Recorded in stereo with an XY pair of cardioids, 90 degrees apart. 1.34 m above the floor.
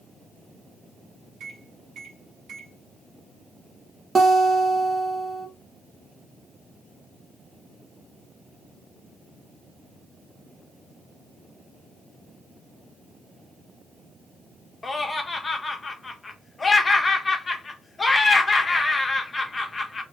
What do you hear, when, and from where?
1.4 s a microwave: 70° right, 1.3 m
4.2 s a guitar: 35° right, 1.4 m
14.8 s laughter: 35° left, 1.1 m